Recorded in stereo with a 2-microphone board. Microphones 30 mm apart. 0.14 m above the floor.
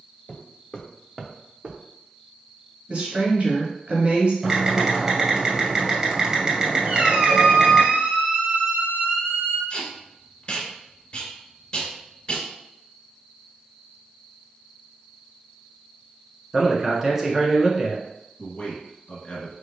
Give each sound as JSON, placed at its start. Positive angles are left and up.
{"t": 0.3, "sound": "footsteps", "side_deg": 45, "distance_m": 1.6}
{"t": 2.9, "sound": "a woman speaking", "side_deg": -40, "distance_m": 2.0}
{"t": 4.4, "sound": "typing on a keyboard", "side_deg": -20, "distance_m": 1.6}
{"t": 6.8, "sound": "a squeak", "side_deg": -65, "distance_m": 1.8}
{"t": 9.7, "sound": "tape being pulled", "side_deg": 35, "distance_m": 1.7}
{"t": 16.5, "sound": "a man speaking", "side_deg": -15, "distance_m": 1.3}
{"t": 18.4, "sound": "a man speaking", "side_deg": 40, "distance_m": 1.8}